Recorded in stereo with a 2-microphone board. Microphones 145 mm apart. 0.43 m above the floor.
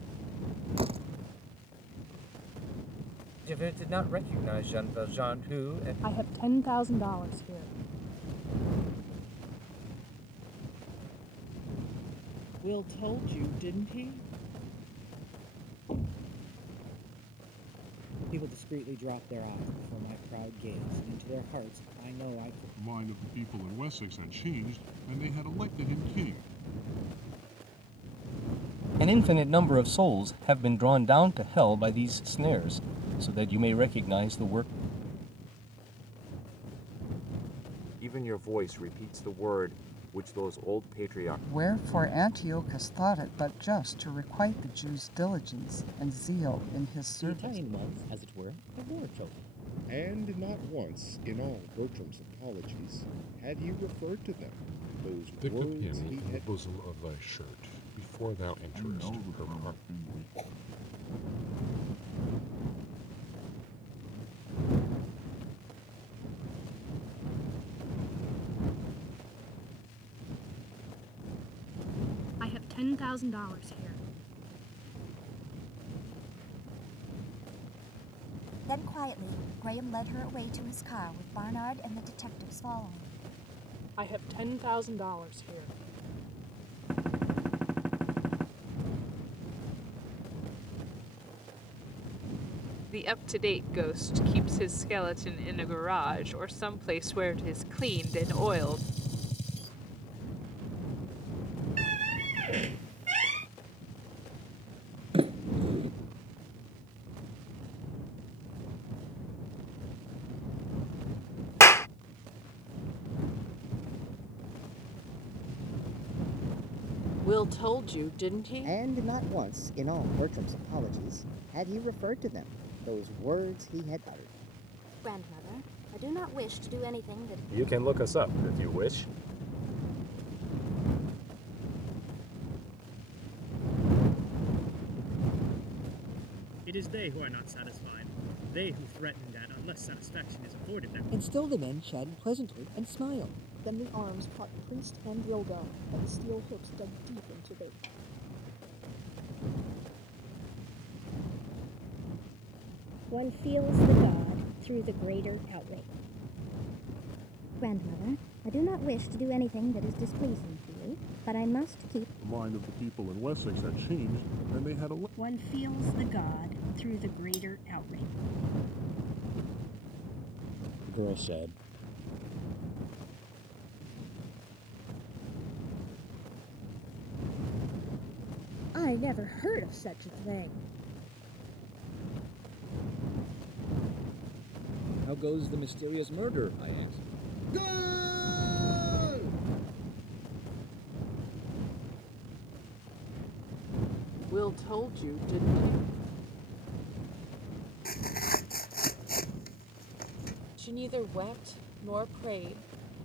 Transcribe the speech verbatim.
Javert did not recognize Jean Valjean, who... And I have ten thousand dollars here. Will told you, didn't he? People discreetly drop their eyes before my proud gaze, and into their hearts I know I could... The mind of the people in Wessex had changed, and they had elected him king. An infinite number of souls have been drawn down to hell by these snares, so that you may recognize the work. Even your voice repeats the word which those old patriarchs... Wherefore Antiochus thought it but just to requite the Jews' diligence and zeal in his service. The Italian was, as it were, a war trophy. And not once, in all Bertram's apologies, had he referred to them. Those Stick words the pin he in had... the bosom of thy shirt, before thou enterest her heart. ten thousand dollars here. Then quietly, Graham led her away to his car with Barnard and the detectives following. I have ten thousand dollars here. The up-to-date ghost keeps his skeleton in a garage or someplace where it is cleaned and oiled. Will told you, didn't he? And not once, in all Bertram's apologies, had he referred to them, those words he had uttered. Grandmother, I do not wish to do anything that... You can look us up, if you wish. It is they who are not satisfied. They who threaten that unless satisfaction is afforded them. And still the men chatted pleasantly and smiled. Then the arms caught priest and Drogon, and the steel hooks dug deep into their... One feels the god through the greater outlay. Grandmother, I do not wish to do anything that is displeasing to you, but I must keep... The mind of the people in Wessex had changed, and they had a... One feels the god through the greater outlay. The girl said... I never heard of such a thing. How goes the mysterious murder, I asked. Good! Will told you, didn't he? She neither wept nor prayed,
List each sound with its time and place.
0.8 s a door slam: 40° right (ahead or behind)
3.5 s a man speaking: 15° right (ahead or behind)
6.0 s a woman speaking: 15° left (ahead or behind)
12.6 s a woman speaking: 70° left (ahead or behind)
15.9 s a thud: 50° left (ahead or behind)
18.3 s a man speaking: 70° right (ahead or behind)
22.8 s a man speaking: 45° right (ahead or behind)
29.0 s a man speaking: 40° right (ahead or behind)
38.0 s a man speaking: 20° left (ahead or behind)
41.5 s a woman speaking: 25° left (ahead or behind)
47.2 s a man speaking: 60° right (ahead or behind)
49.9 s a man speaking: 70° right (ahead or behind)
55.4 s a man speaking: 45° left (ahead or behind)
58.7 s a man speaking: 15° left (ahead or behind)
60.4 s a whoosh: 50° left (ahead or behind)
72.4 s a woman speaking: centre (ahead or behind)
78.7 s a woman speaking: 25° left (ahead or behind)
84.0 s a woman speaking: 35° right (ahead or behind)
86.9 s a gunshot: 5° right (ahead or behind)
92.9 s a woman speaking: 5° right (ahead or behind)
97.8 s a gunshot: 45° left (ahead or behind)
101.8 s a squeak: 50° right (ahead or behind)
105.1 s a sliding door: 40° right (ahead or behind)
111.6 s a clap: 15° left (ahead or behind)
117.3 s a woman speaking: 35° left (ahead or behind)
118.6 s a man speaking: 55° right (ahead or behind)
125.0 s a woman speaking: 25° right (ahead or behind)
127.5 s a man speaking: 25° right (ahead or behind)
136.7 s a man speaking: 75° right (ahead or behind)
141.1 s a man speaking: 35° right (ahead or behind)
143.7 s a woman speaking: 45° right (ahead or behind)
147.8 s a snare drum: 50° left (ahead or behind)
153.1 s a woman speaking: 40° right (ahead or behind)
157.6 s a woman speaking: 15° left (ahead or behind)
162.2 s a man speaking: 15° right (ahead or behind)
165.2 s a woman speaking: 65° left (ahead or behind)
167.3 s cutlery clinking: 35° left (ahead or behind)
170.9 s a man speaking: 55° right (ahead or behind)
178.7 s a woman speaking: 25° left (ahead or behind)
185.1 s a man speaking: 35° right (ahead or behind)
187.5 s a shout: 80° right
194.3 s a woman speaking: 30° left (ahead or behind)
197.8 s tearing paper: 80° left
200.6 s a woman speaking: 40° right (ahead or behind)